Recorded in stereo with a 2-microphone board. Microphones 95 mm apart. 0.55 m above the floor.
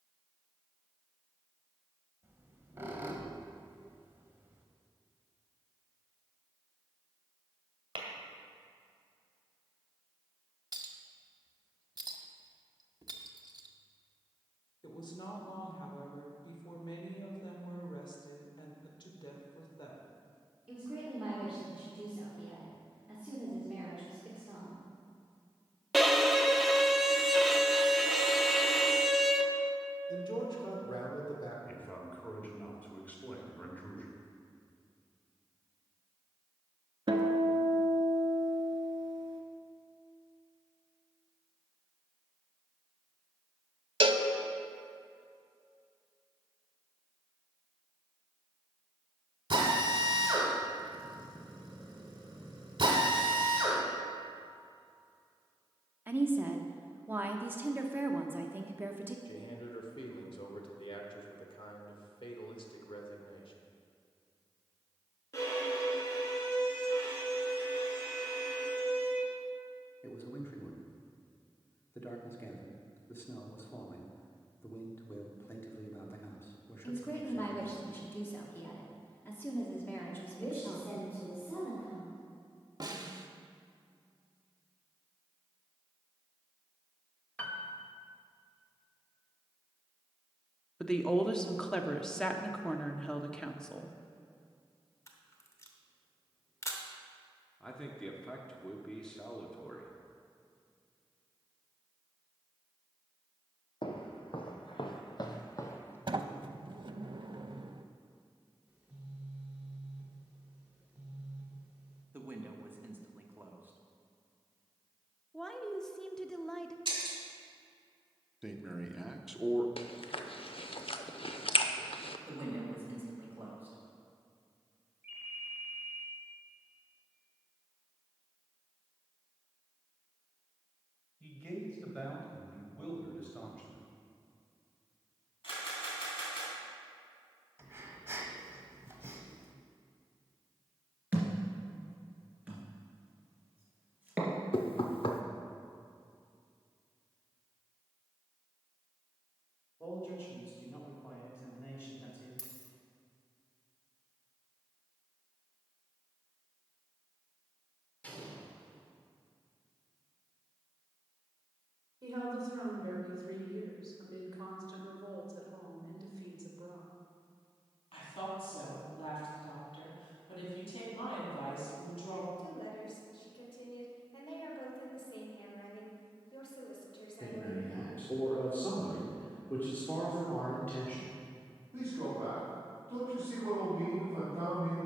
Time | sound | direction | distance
2.2 | a squeak | 25° right (ahead or behind) | 1.2 m
8.0 | tapping | 60° right (ahead or behind) | 1.7 m
10.7 | a clink | 40° right (ahead or behind) | 0.7 m
14.8 | a woman speaking | 50° left (ahead or behind) | 1.6 m
20.7 | a woman speaking | 10° right (ahead or behind) | 1.8 m
25.9 | a violin | centre (ahead or behind) | 0.7 m
30.1 | a man speaking | 50° left (ahead or behind) | 1.5 m
31.7 | a man speaking | 15° left (ahead or behind) | 1.7 m
37.1 | a guitar | 55° right (ahead or behind) | 1.2 m
44.0 | a cowbell | 65° right (ahead or behind) | 0.6 m
49.5 | a drill | 55° right (ahead or behind) | 2 m
56.1 | a woman speaking | 20° right (ahead or behind) | 0.8 m
59.2 | a man speaking | 60° left (ahead or behind) | 1.3 m
65.3 | a violin | 30° left (ahead or behind) | 2.5 m
70.0 | a man speaking | 25° left (ahead or behind) | 1.2 m
76.8 | a woman speaking | 20° left (ahead or behind) | 1.3 m
80.2 | a woman speaking | 20° left (ahead or behind) | 2 m
82.8 | a snare drum | 40° right (ahead or behind) | 0.8 m
87.4 | a piano | 15° left (ahead or behind) | 1.0 m
90.8 | a woman speaking | 10° left (ahead or behind) | 0.7 m
95.1 | a camera shutter | 30° left (ahead or behind) | 1.0 m
97.6 | a man speaking | 10° left (ahead or behind) | 0.9 m
103.8 | footsteps | 60° left (ahead or behind) | 1.3 m
106.1 | a sliding door | 55° right (ahead or behind) | 0.5 m
108.7 | a phone buzzing | 15° right (ahead or behind) | 1.4 m
112.1 | a woman speaking | 20° right (ahead or behind) | 0.9 m
115.3 | a woman speaking | 5° left (ahead or behind) | 0.6 m
116.8 | breaking glass | 50° right (ahead or behind) | 2.5 m
118.4 | a man speaking | 5° right (ahead or behind) | 0.7 m
119.8 | chewing | 70° left (ahead or behind) | 0.5 m
122.3 | a woman speaking | 20° right (ahead or behind) | 3 m
125.0 | a ringtone | 15° right (ahead or behind) | 2.5 m
131.2 | a man speaking | 15° left (ahead or behind) | 2.5 m
135.4 | a camera shutter | 65° left (ahead or behind) | 3 m
137.6 | breathing | 25° right (ahead or behind) | 1.2 m
141.1 | a thud | 15° right (ahead or behind) | 2.5 m
144.5 | knocking | 65° left (ahead or behind) | 0.7 m
149.8 | a man speaking | 25° left (ahead or behind) | 2.5 m
152.4 | a dropped coin | 40° left (ahead or behind) | 1.2 m
158.0 | an explosion | 15° left (ahead or behind) | 1.7 m
162.0 | a woman speaking | 45° right (ahead or behind) | 2 m
167.9 | a woman speaking | 70° left (ahead or behind) | 4 m
172.4 | a woman speaking | 60° left (ahead or behind) | 2 m
177.2 | a man speaking | 20° left (ahead or behind) | 1.6 m
181.7 | a man speaking | 30° right (ahead or behind) | 3 m